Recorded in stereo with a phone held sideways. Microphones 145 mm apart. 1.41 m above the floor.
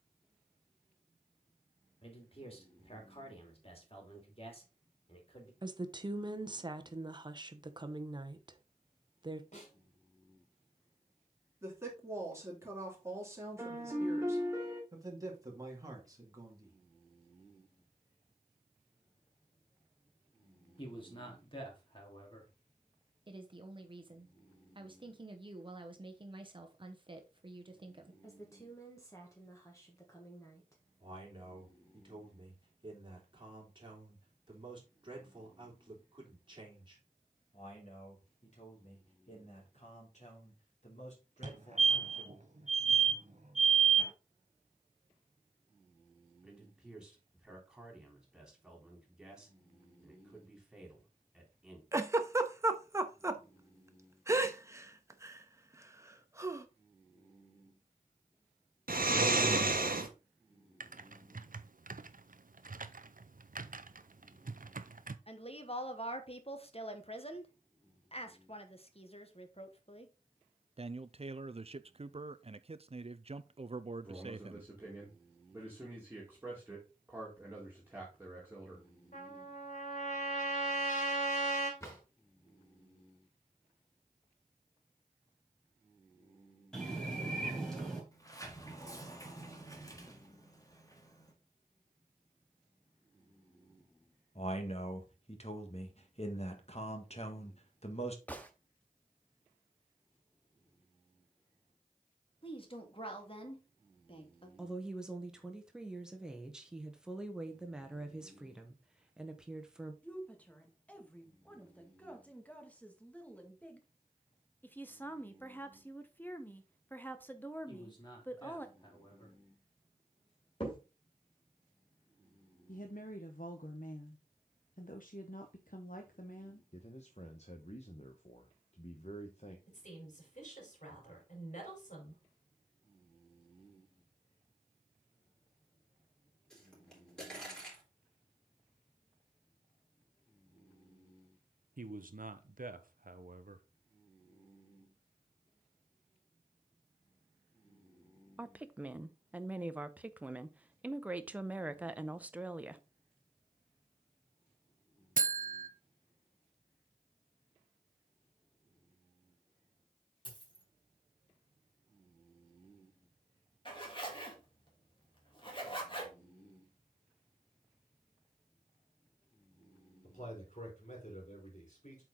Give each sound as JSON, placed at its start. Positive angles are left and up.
{"t": 2.0, "sound": "a man speaking", "side_deg": 40, "distance_m": 2.5}
{"t": 5.6, "sound": "a woman speaking", "side_deg": -30, "distance_m": 0.9}
{"t": 9.5, "sound": "a snare drum", "side_deg": 50, "distance_m": 4.5}
{"t": 11.6, "sound": "a woman speaking", "side_deg": -20, "distance_m": 3.0}
{"t": 13.6, "sound": "a piano", "side_deg": -20, "distance_m": 3.0}
{"t": 14.9, "sound": "a man speaking", "side_deg": -25, "distance_m": 2.5}
{"t": 20.8, "sound": "a man speaking", "side_deg": 35, "distance_m": 3.0}
{"t": 23.3, "sound": "a woman speaking", "side_deg": -35, "distance_m": 0.9}
{"t": 28.2, "sound": "a woman speaking", "side_deg": 20, "distance_m": 1.7}
{"t": 31.0, "sound": "a man speaking", "side_deg": -35, "distance_m": 3.5}
{"t": 37.5, "sound": "a man speaking", "side_deg": 55, "distance_m": 3.0}
{"t": 41.4, "sound": "a fire alarm", "side_deg": -55, "distance_m": 1.8}
{"t": 46.4, "sound": "a man speaking", "side_deg": -5, "distance_m": 3.5}
{"t": 51.9, "sound": "a giggle", "side_deg": -20, "distance_m": 0.8}
{"t": 58.9, "sound": "snoring", "side_deg": -85, "distance_m": 1.2}
{"t": 60.8, "sound": "typing on a keyboard", "side_deg": -70, "distance_m": 0.6}
{"t": 65.3, "sound": "a woman speaking", "side_deg": 45, "distance_m": 1.2}
{"t": 70.8, "sound": "a man speaking", "side_deg": -45, "distance_m": 0.5}
{"t": 74.0, "sound": "a man speaking", "side_deg": -15, "distance_m": 2.0}
{"t": 79.1, "sound": "a trumpet", "side_deg": 55, "distance_m": 3.5}
{"t": 81.8, "sound": "a drawer", "side_deg": 20, "distance_m": 3.5}
{"t": 86.7, "sound": "a bird", "side_deg": 5, "distance_m": 3.0}
{"t": 88.1, "sound": "a sliding door", "side_deg": 25, "distance_m": 1.5}
{"t": 94.3, "sound": "a man speaking", "side_deg": 45, "distance_m": 1.6}
{"t": 98.3, "sound": "a gunshot", "side_deg": 10, "distance_m": 1.0}
{"t": 102.4, "sound": "a woman speaking", "side_deg": 40, "distance_m": 2.0}
{"t": 104.6, "sound": "a woman speaking", "side_deg": -5, "distance_m": 1.1}
{"t": 110.0, "sound": "a woman speaking", "side_deg": 10, "distance_m": 1.8}
{"t": 114.6, "sound": "a woman speaking", "side_deg": 15, "distance_m": 1.0}
{"t": 117.7, "sound": "a man speaking", "side_deg": 30, "distance_m": 3.5}
{"t": 120.6, "sound": "a crack", "side_deg": 40, "distance_m": 2.5}
{"t": 122.7, "sound": "a woman speaking", "side_deg": 70, "distance_m": 0.7}
{"t": 126.7, "sound": "a man speaking", "side_deg": 50, "distance_m": 0.9}
{"t": 129.7, "sound": "a woman speaking", "side_deg": 55, "distance_m": 4.5}
{"t": 136.5, "sound": "a pop", "side_deg": 5, "distance_m": 3.5}
{"t": 141.8, "sound": "a man speaking", "side_deg": -70, "distance_m": 0.9}
{"t": 148.4, "sound": "a woman speaking", "side_deg": -10, "distance_m": 0.6}
{"t": 155.2, "sound": "a buzzer", "side_deg": -65, "distance_m": 1.0}
{"t": 160.2, "sound": "a dropped coin", "side_deg": 35, "distance_m": 4.0}
{"t": 163.7, "sound": "a zipper", "side_deg": 35, "distance_m": 2.5}
{"t": 170.0, "sound": "a man speaking", "side_deg": 55, "distance_m": 4.5}